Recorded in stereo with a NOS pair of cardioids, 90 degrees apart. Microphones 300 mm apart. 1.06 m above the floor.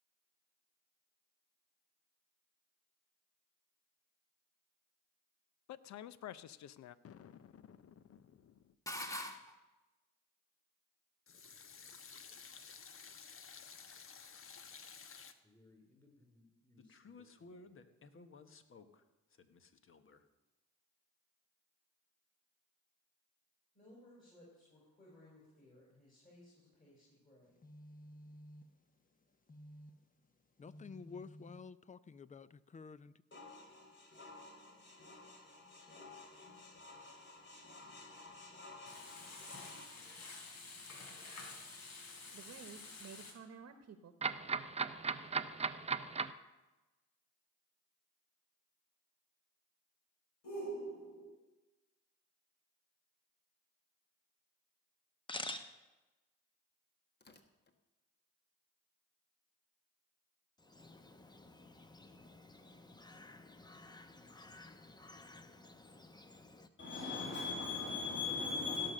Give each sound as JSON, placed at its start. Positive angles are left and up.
{"t": 5.7, "sound": "a man speaking", "azimuth_deg": 65, "distance_m": 0.7}
{"t": 7.0, "sound": "an explosion", "azimuth_deg": 50, "distance_m": 0.7}
{"t": 8.9, "sound": "dishes clattering", "azimuth_deg": 10, "distance_m": 1.6}
{"t": 11.3, "sound": "a running tap", "azimuth_deg": 45, "distance_m": 1.0}
{"t": 15.4, "sound": "a man speaking", "azimuth_deg": 15, "distance_m": 4.5}
{"t": 16.8, "sound": "a man speaking", "azimuth_deg": 45, "distance_m": 1.3}
{"t": 23.8, "sound": "a woman speaking", "azimuth_deg": 25, "distance_m": 5.5}
{"t": 27.4, "sound": "a phone buzzing", "azimuth_deg": 30, "distance_m": 1.1}
{"t": 30.6, "sound": "a man speaking", "azimuth_deg": 25, "distance_m": 0.5}
{"t": 33.3, "sound": "dishes clattering", "azimuth_deg": 40, "distance_m": 3.0}
{"t": 38.9, "sound": "frying", "azimuth_deg": 60, "distance_m": 3.0}
{"t": 42.3, "sound": "a woman speaking", "azimuth_deg": -55, "distance_m": 1.1}
{"t": 44.2, "sound": "ticking", "azimuth_deg": -20, "distance_m": 0.6}
{"t": 50.4, "sound": "a shout", "azimuth_deg": 70, "distance_m": 5.5}
{"t": 55.3, "sound": "a camera shutter", "azimuth_deg": 15, "distance_m": 1.2}
{"t": 57.2, "sound": "tearing paper", "azimuth_deg": 35, "distance_m": 1.4}
{"t": 60.6, "sound": "a bird", "azimuth_deg": 15, "distance_m": 0.8}
{"t": 66.8, "sound": "a fire alarm", "azimuth_deg": 40, "distance_m": 4.0}